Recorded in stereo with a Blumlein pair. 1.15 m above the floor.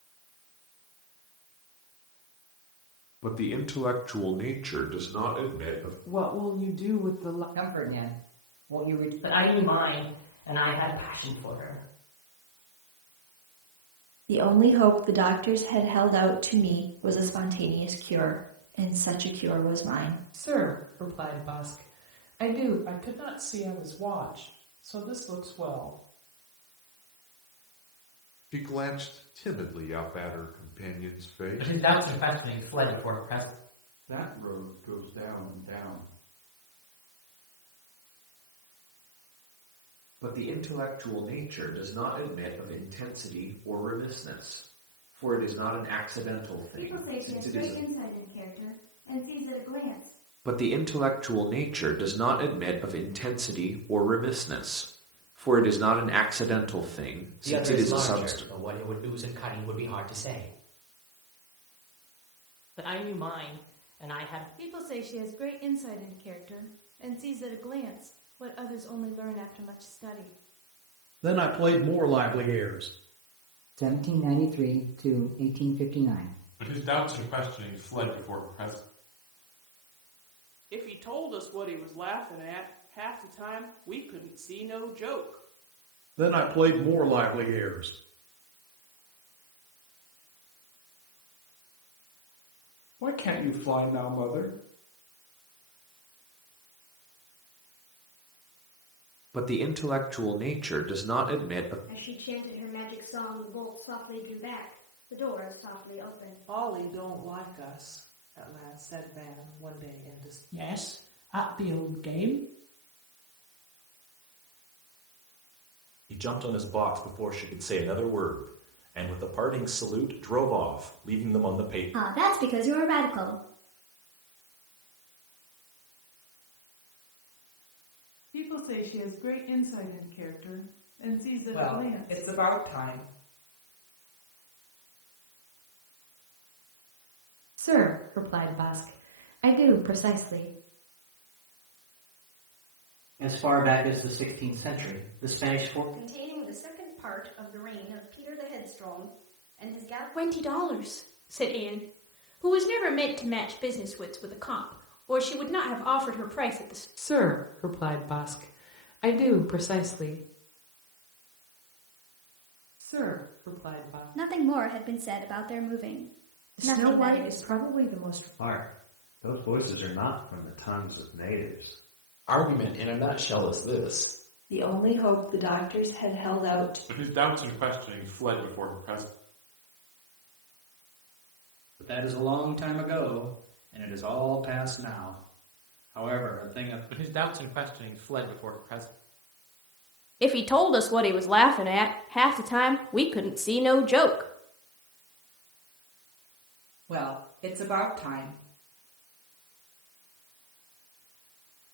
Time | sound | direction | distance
3.2 | a man speaking | 50° left | 0.7 m
6.1 | a woman speaking | 20° left | 0.6 m
7.5 | a man speaking | 65° right | 0.6 m
9.2 | a woman speaking | 65° left | 1.2 m
14.3 | a woman speaking | 60° right | 0.6 m
20.3 | a woman speaking | 35° right | 1.3 m
22.9 | a woman speaking | 30° right | 1.3 m
28.5 | a man speaking | 30° left | 0.8 m
31.6 | a man speaking | 55° left | 1.2 m
34.1 | a man speaking | 70° right | 0.9 m
40.2 | a man speaking | 60° right | 0.7 m
46.8 | a woman speaking | 60° left | 1.3 m
50.5 | a man speaking | 15° right | 0.7 m
57.5 | a man speaking | 30° right | 1.2 m
62.8 | a woman speaking | 15° left | 0.9 m
64.6 | a woman speaking | 10° right | 1.0 m
71.2 | a man speaking | 35° right | 0.5 m
73.8 | a man speaking | 35° right | 0.6 m
76.6 | a man speaking | 40° left | 1.1 m
80.7 | a woman speaking | 30° right | 0.9 m
86.2 | a man speaking | 45° right | 0.7 m
93.0 | a man speaking | 50° left | 0.7 m
99.3 | a man speaking | 5° right | 0.7 m
101.9 | a woman speaking | 60° left | 0.7 m
106.5 | a woman speaking | 35° right | 1.0 m
110.5 | a woman speaking | 5° right | 1.1 m
116.1 | a man speaking | 20° right | 0.9 m
121.9 | a woman speaking | 35° right | 0.7 m
128.3 | a woman speaking | 60° left | 0.7 m
131.5 | a woman speaking | 60° left | 1.2 m
137.6 | a woman speaking | 60° right | 0.6 m
143.2 | a man speaking | 50° right | 1.0 m
145.9 | a woman speaking | 40° right | 1.3 m
150.2 | a woman speaking | 10° left | 0.9 m
157.0 | a woman speaking | 25° left | 0.8 m
162.8 | a woman speaking | 60° right | 0.7 m
164.2 | a woman speaking | 35° right | 0.7 m
166.6 | a woman speaking | 60° right | 0.6 m
168.4 | a man speaking | 60° left | 0.5 m
172.3 | a woman speaking | 40° left | 1.0 m
174.5 | a woman speaking | 50° left | 0.8 m
176.9 | a man speaking | 50° right | 0.8 m
181.8 | a man speaking | 40° right | 0.9 m
186.9 | a man speaking | 50° right | 0.5 m
190.2 | a woman speaking | 10° left | 0.5 m
196.9 | a woman speaking | 45° right | 0.8 m